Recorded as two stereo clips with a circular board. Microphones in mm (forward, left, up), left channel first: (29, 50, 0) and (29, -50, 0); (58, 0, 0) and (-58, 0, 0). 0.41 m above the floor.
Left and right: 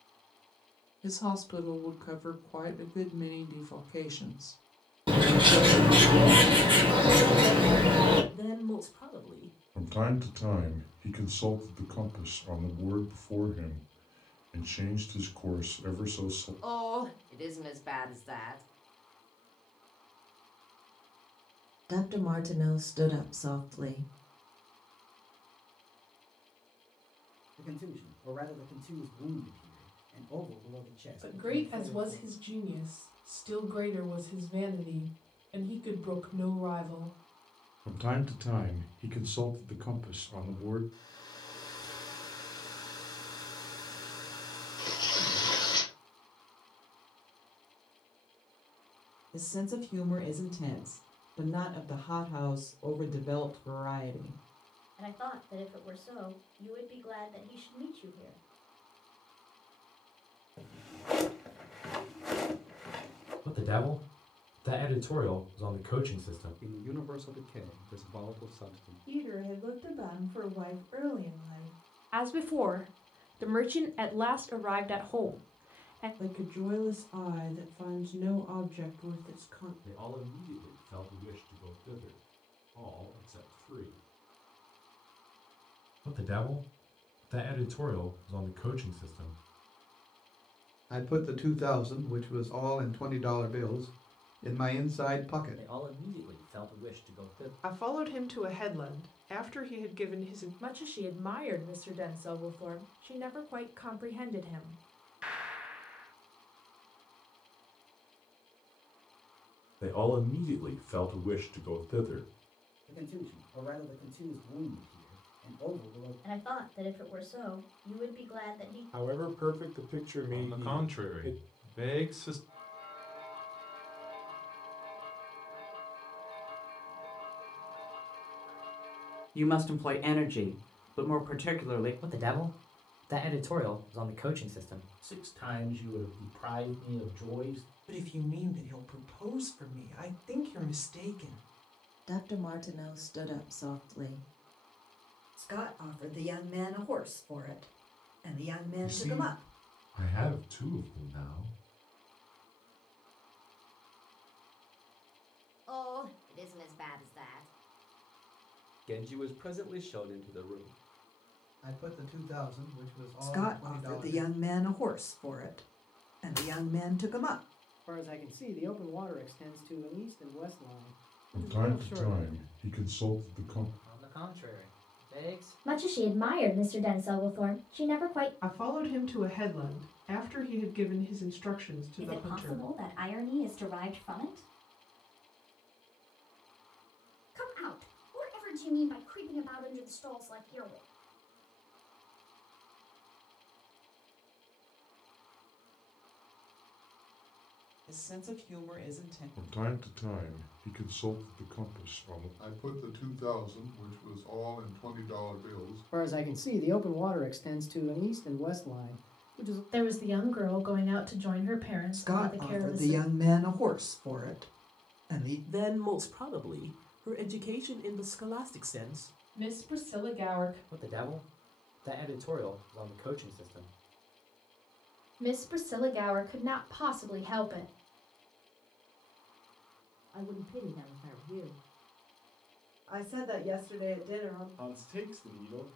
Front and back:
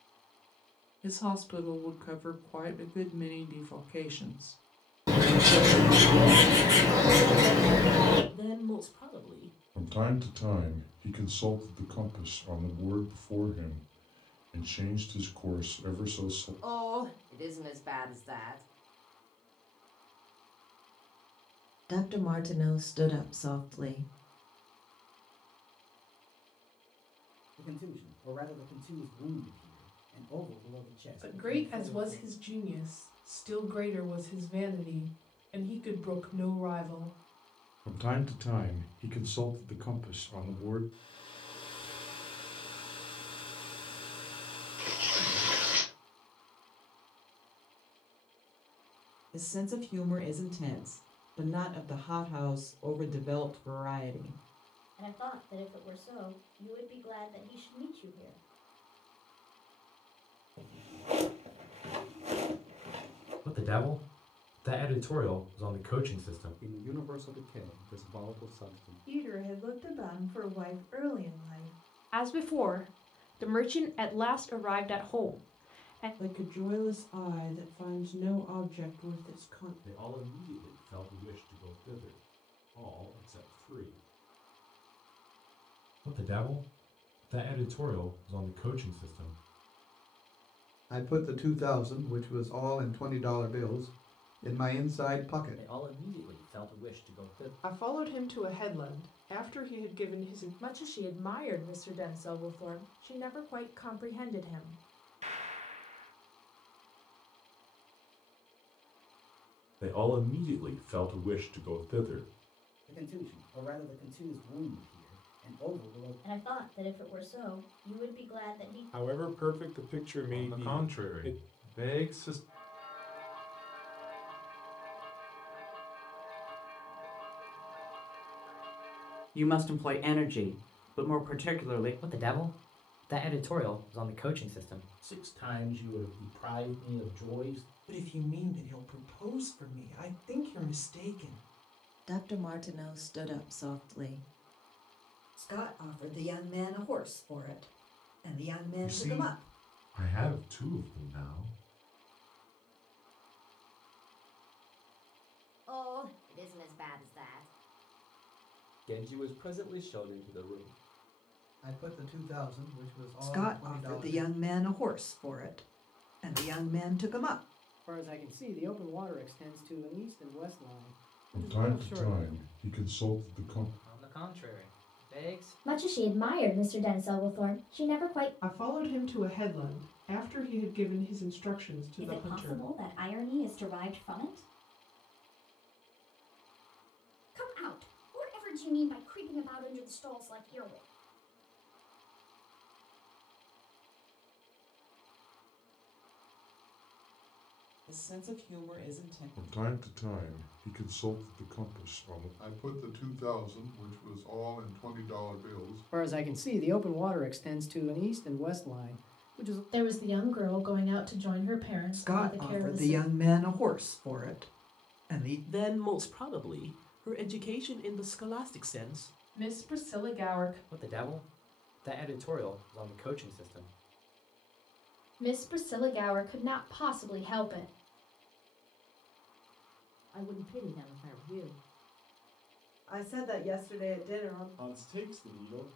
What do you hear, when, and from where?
1.0 s a woman speaking: 65° left, 0.9 m
5.1 s a bird: 120° right, 1.6 m
8.3 s a woman speaking: 35° left, 1.4 m
9.8 s a man speaking: 145° right, 1.4 m
16.6 s a woman speaking: 175° left, 1.2 m
21.9 s a woman speaking: 70° right, 0.9 m
27.6 s a man speaking: 5° left, 1.3 m
31.2 s a woman speaking: 100° right, 2.5 m
37.9 s a man speaking: 50° right, 1.1 m
40.9 s a hair dryer: 40° left, 0.9 m
44.8 s tearing paper: 110° left, 0.9 m
49.3 s a woman speaking: 95° left, 1.5 m
55.0 s a woman speaking: 5° left, 2 m
60.6 s a drawer: straight behind, 0.8 m
63.5 s a man speaking: 70° left, 2 m
66.6 s a man speaking: 165° right, 0.9 m
69.1 s a woman speaking: 100° right, 2 m
72.1 s a woman speaking: 65° right, 0.8 m
76.2 s a woman speaking: 30° right, 1.2 m
79.8 s a man speaking: 5° left, 2.5 m
86.0 s a man speaking: 175° right, 2 m
90.9 s a man speaking: 20° left, 0.9 m
95.6 s a man speaking: 45° right, 1.2 m
97.6 s a woman speaking: 5° left, 1.0 m
100.6 s a woman speaking: 30° right, 0.9 m
105.2 s a gunshot: 170° right, 0.8 m
109.8 s a man speaking: 120° left, 1.4 m
112.9 s a man speaking: 50° left, 2 m
116.2 s a woman speaking: 10° left, 2 m
118.9 s a man speaking: 95° right, 0.9 m
120.3 s a man speaking: 5° right, 1.2 m
122.5 s a bell: 100° right, 2 m
129.3 s a woman speaking: 55° left, 0.8 m
132.0 s a man speaking: 65° right, 1.0 m
135.0 s a man speaking: straight ahead, 2 m
137.9 s a woman speaking: 5° right, 2 m
142.1 s a woman speaking: 90° left, 1.0 m
145.4 s a woman speaking: 25° right, 2 m
148.8 s a man speaking: 65° left, 2 m
155.7 s a woman speaking: 175° left, 1.0 m
158.9 s a man speaking: 10° left, 1.2 m
161.6 s a man speaking: 130° right, 1.8 m
163.2 s a woman speaking: 75° left, 0.9 m
166.3 s a pop: 135° left, 0.7 m
167.9 s a man speaking: 130° left, 0.8 m
171.3 s a man speaking: 35° right, 1.4 m
173.8 s a man speaking: 80° right, 1.6 m
175.7 s a woman speaking: 35° right, 1.0 m
178.4 s a woman speaking: 10° left, 2.5 m
182.0 s a woman speaking: 5° left, 2.5 m
187.3 s a woman speaking: 35° left, 1.9 m
197.9 s a woman speaking: 175° right, 1.8 m
199.4 s a man speaking: 40° left, 0.9 m
202.4 s a man speaking: 55° left, 1.4 m
205.9 s a man speaking: 90° left, 0.9 m
209.7 s a woman speaking: 155° right, 1.8 m
211.9 s a woman speaking: 110° right, 1.1 m
215.5 s a woman speaking: 80° right, 0.8 m
219.3 s a woman speaking: 90° right, 2 m
220.7 s a man speaking: 95° right, 1.0 m
225.2 s a woman speaking: 40° right, 1.4 m
230.1 s a woman speaking: 75° right, 1.1 m
232.9 s a woman speaking: 60° right, 1.5 m
234.6 s a man speaking: 160° right, 1.3 m